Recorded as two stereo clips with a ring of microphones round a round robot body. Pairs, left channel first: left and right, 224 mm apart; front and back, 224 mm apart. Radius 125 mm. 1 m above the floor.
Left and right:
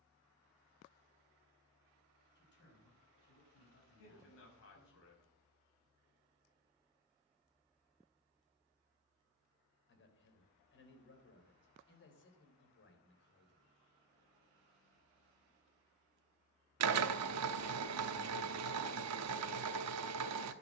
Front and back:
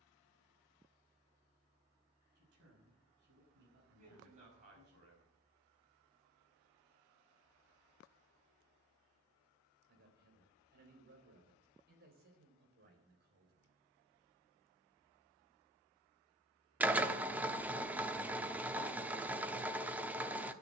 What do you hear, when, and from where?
2.4 s a man speaking: 130° left, 5.5 m; by 5.0 s 125° left, 6.5 m
4.0 s a man speaking: 115° left, 6.5 m
9.9 s a man speaking: 125° left, 4 m
16.8 s a drill: 95° right, 1.0 m